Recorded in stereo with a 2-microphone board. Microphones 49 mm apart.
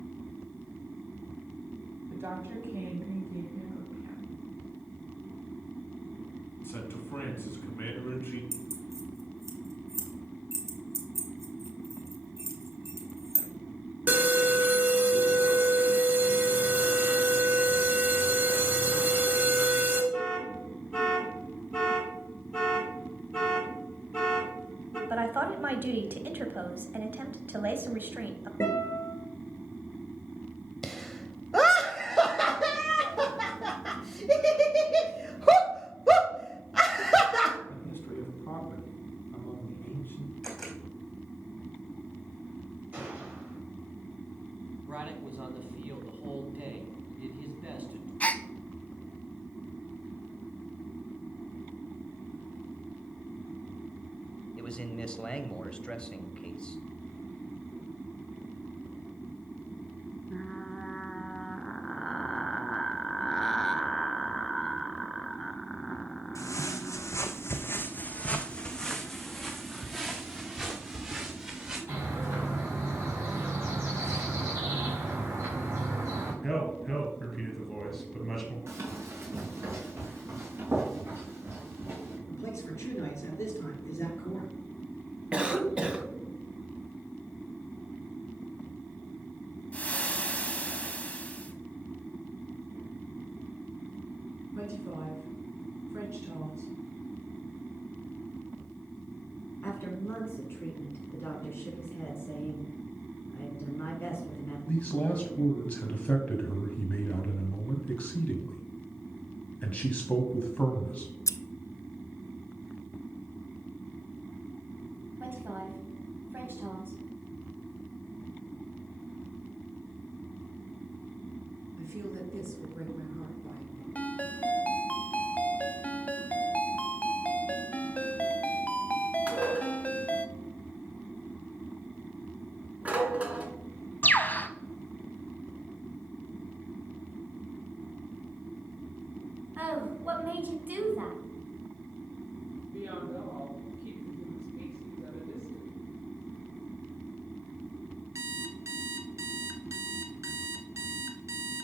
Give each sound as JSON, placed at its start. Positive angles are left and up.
{"t": 2.1, "sound": "a woman speaking", "side_deg": -45, "distance_m": 1.6}
{"t": 6.6, "sound": "a man speaking", "side_deg": 45, "distance_m": 3.0}
{"t": 8.5, "sound": "keys jangling", "side_deg": -70, "distance_m": 2.0}
{"t": 14.1, "sound": "an alarm", "side_deg": -30, "distance_m": 2.5}
{"t": 20.1, "sound": "an alarm", "side_deg": 20, "distance_m": 5.0}
{"t": 25.1, "sound": "a woman speaking", "side_deg": -40, "distance_m": 1.6}
{"t": 28.6, "sound": "a guitar", "side_deg": 55, "distance_m": 4.0}
{"t": 30.8, "sound": "laughter", "side_deg": 5, "distance_m": 0.9}
{"t": 37.7, "sound": "a man speaking", "side_deg": 45, "distance_m": 2.5}
{"t": 40.4, "sound": "a camera shutter", "side_deg": 10, "distance_m": 4.0}
{"t": 42.9, "sound": "a gunshot", "side_deg": -30, "distance_m": 5.0}
{"t": 44.9, "sound": "a man speaking", "side_deg": -25, "distance_m": 2.0}
{"t": 48.2, "sound": "a gasp", "side_deg": 30, "distance_m": 0.6}
{"t": 54.6, "sound": "a man speaking", "side_deg": 20, "distance_m": 1.0}
{"t": 60.3, "sound": "frying", "side_deg": 5, "distance_m": 0.7}
{"t": 66.3, "sound": "footsteps", "side_deg": 80, "distance_m": 1.3}
{"t": 71.9, "sound": "a bird", "side_deg": -55, "distance_m": 5.5}
{"t": 76.4, "sound": "a man speaking", "side_deg": 5, "distance_m": 4.0}
{"t": 78.7, "sound": "running footsteps", "side_deg": -55, "distance_m": 4.5}
{"t": 82.3, "sound": "a man speaking", "side_deg": 65, "distance_m": 4.5}
{"t": 85.3, "sound": "a cough", "side_deg": -20, "distance_m": 1.9}
{"t": 89.7, "sound": "frying", "side_deg": 25, "distance_m": 1.3}
{"t": 94.5, "sound": "a woman speaking", "side_deg": -60, "distance_m": 3.0}
{"t": 99.6, "sound": "a woman speaking", "side_deg": 50, "distance_m": 3.5}
{"t": 104.7, "sound": "a man speaking", "side_deg": 30, "distance_m": 1.5}
{"t": 111.3, "sound": "scissors", "side_deg": 85, "distance_m": 0.5}
{"t": 115.2, "sound": "a woman speaking", "side_deg": -40, "distance_m": 1.8}
{"t": 121.8, "sound": "a woman speaking", "side_deg": -60, "distance_m": 4.0}
{"t": 124.0, "sound": "a ringtone", "side_deg": 30, "distance_m": 0.6}
{"t": 129.3, "sound": "dishes clattering", "side_deg": -25, "distance_m": 2.5}
{"t": 134.0, "sound": "a bird", "side_deg": 35, "distance_m": 0.7}
{"t": 139.6, "sound": "a woman speaking", "side_deg": -30, "distance_m": 2.5}
{"t": 142.7, "sound": "a woman speaking", "side_deg": -50, "distance_m": 6.0}
{"t": 148.2, "sound": "an alarm clock", "side_deg": -70, "distance_m": 1.6}